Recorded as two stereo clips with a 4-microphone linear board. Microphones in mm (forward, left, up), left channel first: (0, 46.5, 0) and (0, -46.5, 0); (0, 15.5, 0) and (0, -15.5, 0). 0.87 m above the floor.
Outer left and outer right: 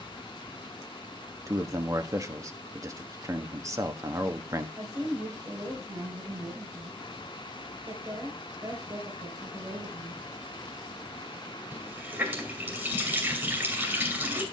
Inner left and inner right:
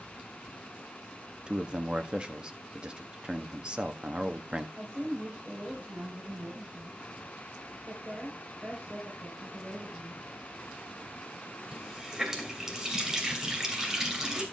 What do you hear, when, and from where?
1.5 s a man speaking: 35° right (ahead or behind), 1.2 m
4.8 s a woman speaking: 40° right (ahead or behind), 3.5 m
11.7 s a running tap: 20° right (ahead or behind), 2.5 m